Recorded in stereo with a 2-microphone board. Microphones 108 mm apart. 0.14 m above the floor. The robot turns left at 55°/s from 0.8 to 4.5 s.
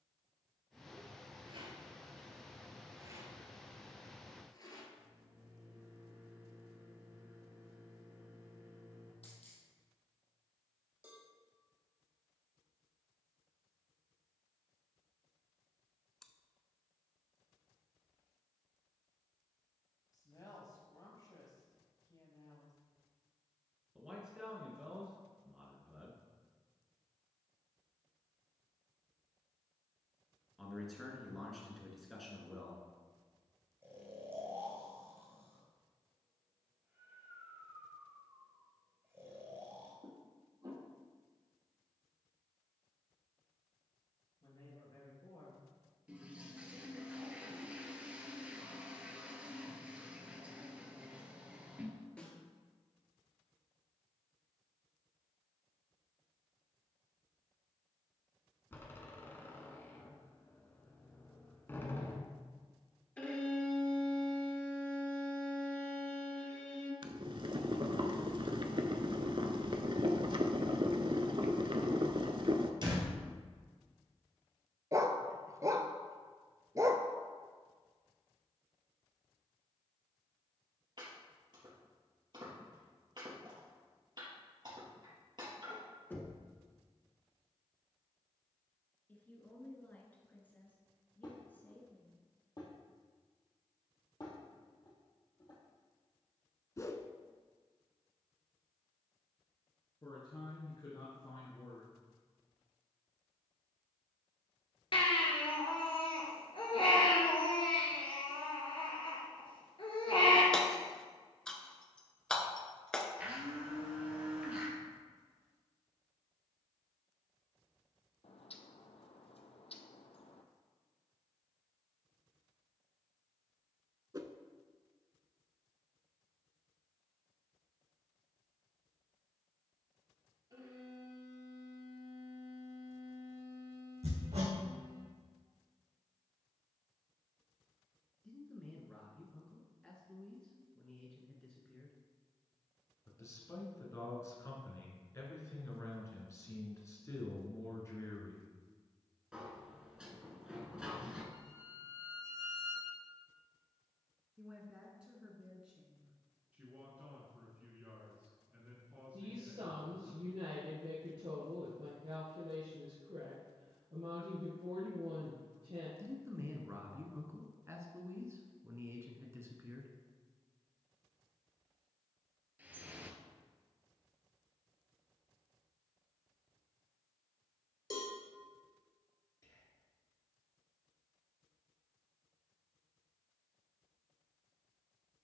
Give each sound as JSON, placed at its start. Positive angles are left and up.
{"t": 1.4, "sound": "a rattle", "side_deg": -45, "distance_m": 1.5}
{"t": 5.0, "sound": "a microwave", "side_deg": -25, "distance_m": 2.5}
{"t": 9.2, "sound": "a dropped coin", "side_deg": 75, "distance_m": 2.5}
{"t": 11.0, "sound": "a cowbell", "side_deg": -15, "distance_m": 2.5}
{"t": 16.2, "sound": "chewing", "side_deg": 5, "distance_m": 0.6}
{"t": 20.1, "sound": "a woman speaking", "side_deg": 35, "distance_m": 2.5}
{"t": 23.9, "sound": "a man speaking", "side_deg": -5, "distance_m": 1.4}
{"t": 30.6, "sound": "a man speaking", "side_deg": 0, "distance_m": 1.7}
{"t": 33.8, "sound": "snoring", "side_deg": -20, "distance_m": 1.9}
{"t": 40.0, "sound": "dishes clattering", "side_deg": -40, "distance_m": 3.0}
{"t": 44.4, "sound": "a man speaking", "side_deg": 45, "distance_m": 3.0}
{"t": 46.1, "sound": "a toilet flushing", "side_deg": -10, "distance_m": 1.2}
{"t": 52.2, "sound": "a snare drum", "side_deg": 10, "distance_m": 1.7}
{"t": 58.7, "sound": "a door slam", "side_deg": 20, "distance_m": 1.1}
{"t": 63.2, "sound": "a violin", "side_deg": 15, "distance_m": 1.8}
{"t": 67.0, "sound": "boiling", "side_deg": -55, "distance_m": 0.6}
{"t": 72.8, "sound": "a door slam", "side_deg": -50, "distance_m": 2.5}
{"t": 74.9, "sound": "a dog barking", "side_deg": -30, "distance_m": 0.6}
{"t": 81.0, "sound": "chopping", "side_deg": -45, "distance_m": 3.5}
{"t": 86.1, "sound": "knocking", "side_deg": 20, "distance_m": 1.6}
{"t": 89.1, "sound": "a woman speaking", "side_deg": 15, "distance_m": 1.8}
{"t": 91.2, "sound": "dishes clattering", "side_deg": 45, "distance_m": 2.5}
{"t": 96.8, "sound": "a whoosh", "side_deg": 30, "distance_m": 0.5}
{"t": 100.0, "sound": "a man speaking", "side_deg": 40, "distance_m": 1.7}
{"t": 104.9, "sound": "a baby crying", "side_deg": 55, "distance_m": 2.0}
{"t": 110.5, "sound": "hammering", "side_deg": 5, "distance_m": 1.0}
{"t": 113.2, "sound": "a blender", "side_deg": -15, "distance_m": 2.5}
{"t": 118.2, "sound": "a bird", "side_deg": 70, "distance_m": 0.8}
{"t": 124.1, "sound": "a whoosh", "side_deg": -35, "distance_m": 0.5}
{"t": 130.5, "sound": "a violin", "side_deg": -35, "distance_m": 3.0}
{"t": 134.0, "sound": "hammering", "side_deg": -80, "distance_m": 3.0}
{"t": 138.2, "sound": "a man speaking", "side_deg": 10, "distance_m": 1.4}
{"t": 143.1, "sound": "a man speaking", "side_deg": 30, "distance_m": 1.8}
{"t": 149.3, "sound": "a sliding door", "side_deg": -10, "distance_m": 1.4}
{"t": 151.3, "sound": "a violin", "side_deg": -30, "distance_m": 1.4}
{"t": 154.4, "sound": "a woman speaking", "side_deg": -10, "distance_m": 1.2}
{"t": 156.5, "sound": "a man speaking", "side_deg": -15, "distance_m": 1.7}
{"t": 159.1, "sound": "a woman speaking", "side_deg": -60, "distance_m": 2.0}
{"t": 166.0, "sound": "a man speaking", "side_deg": -25, "distance_m": 1.2}
{"t": 172.6, "sound": "dripping", "side_deg": -15, "distance_m": 0.8}
{"t": 177.9, "sound": "a cowbell", "side_deg": 35, "distance_m": 2.5}
{"t": 179.4, "sound": "whispering", "side_deg": 35, "distance_m": 2.5}